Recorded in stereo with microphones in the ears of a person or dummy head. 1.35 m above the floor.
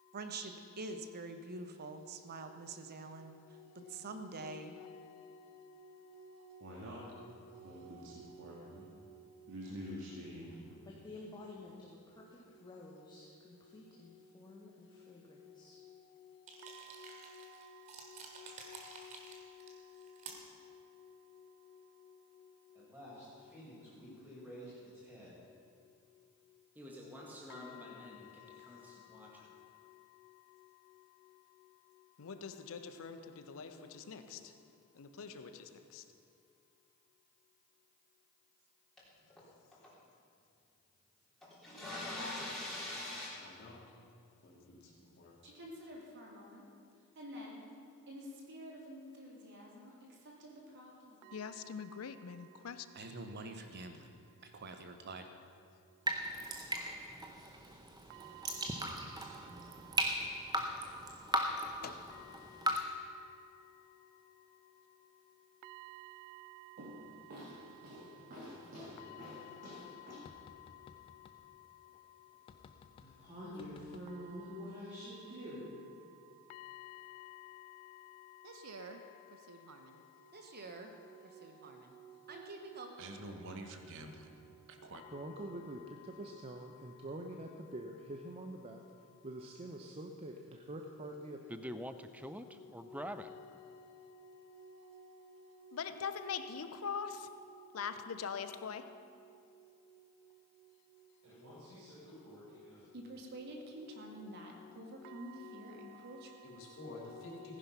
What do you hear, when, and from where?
0.1 s a woman speaking: 55° right (ahead or behind), 1.0 m
6.6 s a man speaking: 65° right (ahead or behind), 2 m
10.8 s a woman speaking: 15° left (ahead or behind), 1.5 m
16.5 s crushing: 35° right (ahead or behind), 1.4 m
22.8 s a man speaking: 15° right (ahead or behind), 6 m
26.8 s a man speaking: 5° right (ahead or behind), 2 m
32.2 s a man speaking: 75° left (ahead or behind), 1.3 m
39.0 s a toilet flushing: 10° left (ahead or behind), 3.5 m
43.4 s a man speaking: 50° left (ahead or behind), 3 m
45.4 s a woman speaking: 65° right (ahead or behind), 3.5 m
51.3 s a woman speaking: 70° left (ahead or behind), 0.8 m
53.0 s a man speaking: 60° right (ahead or behind), 1.2 m
56.1 s dripping: 20° right (ahead or behind), 0.6 m
61.8 s a microwave: 45° left (ahead or behind), 0.6 m
66.8 s footsteps: 40° right (ahead or behind), 1.8 m; by 70.2 s 35° right (ahead or behind), 3.5 m
70.2 s tapping: 35° left (ahead or behind), 0.6 m
73.0 s a woman speaking: 40° right (ahead or behind), 3.5 m
78.4 s a woman speaking: 85° right, 0.9 m
80.3 s a woman speaking: 55° right (ahead or behind), 1.4 m
83.0 s a man speaking: 65° right (ahead or behind), 1.6 m
85.1 s a man speaking: 30° right (ahead or behind), 0.7 m
91.5 s a man speaking: 5° right (ahead or behind), 0.5 m
95.7 s a woman speaking: 70° left (ahead or behind), 1.0 m
101.2 s a man speaking: 80° right, 6 m
102.9 s a woman speaking: 55° right (ahead or behind), 1.7 m
106.4 s a man speaking: 80° left, 4 m